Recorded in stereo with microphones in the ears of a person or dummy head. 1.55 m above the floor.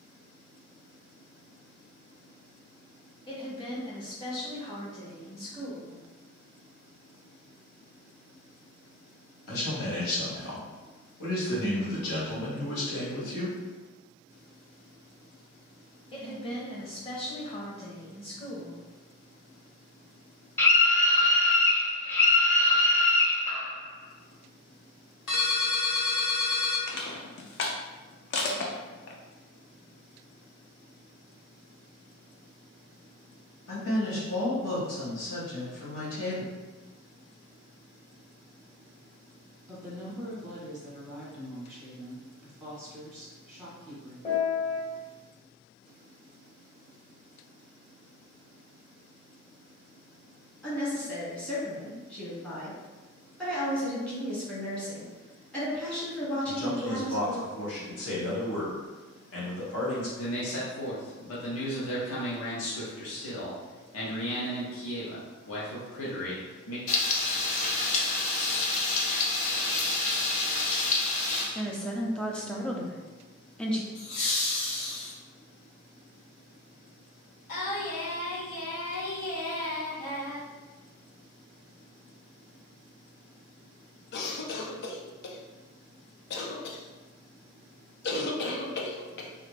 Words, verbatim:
It had been an especially hard day in school. I shall manage somehow. What is the name of the gentleman who was staying with you? It had been an especially hard day in school. I banished all books on the subject from my table. Of the number of letters that arrived in Monkshaven, the Fosters, shopkeeper. Unnecessary, certainly, she replied. But I always had a genius for nursing, and a passion for watching. She jumped on his box before she could say another word, and with the partings. Then they set forth, but the news of their coming ran swifter still, and Rhiannon and Kieva, wife of Pryderi, made. And a sudden thought startled her, and she... Oh yeah, yeah, yeah.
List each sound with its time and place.
3.3 s a woman speaking: 25° left (ahead or behind), 1.9 m
9.5 s a man speaking: 55° left (ahead or behind), 1.8 m
16.1 s a woman speaking: 35° left (ahead or behind), 0.8 m
20.6 s a scream: 10° left (ahead or behind), 1.2 m
25.3 s a ringtone: 65° left (ahead or behind), 1.3 m
26.9 s crushing: 65° left (ahead or behind), 0.5 m
33.7 s a woman speaking: 70° left (ahead or behind), 2.0 m
39.7 s a woman speaking: 5° right (ahead or behind), 1.2 m
44.2 s a piano: 40° left (ahead or behind), 1.1 m
50.6 s a woman speaking: 5° left (ahead or behind), 1.5 m
56.5 s a man speaking: 80° left, 1.4 m
60.2 s a man speaking: 80° left, 0.9 m
66.9 s frying: 40° left (ahead or behind), 0.8 m
71.5 s a woman speaking: 5° left (ahead or behind), 0.5 m
74.0 s laughter: 65° left (ahead or behind), 1.1 m
77.5 s singing: 45° left (ahead or behind), 1.2 m
84.1 s a cough: 60° left (ahead or behind), 0.8 m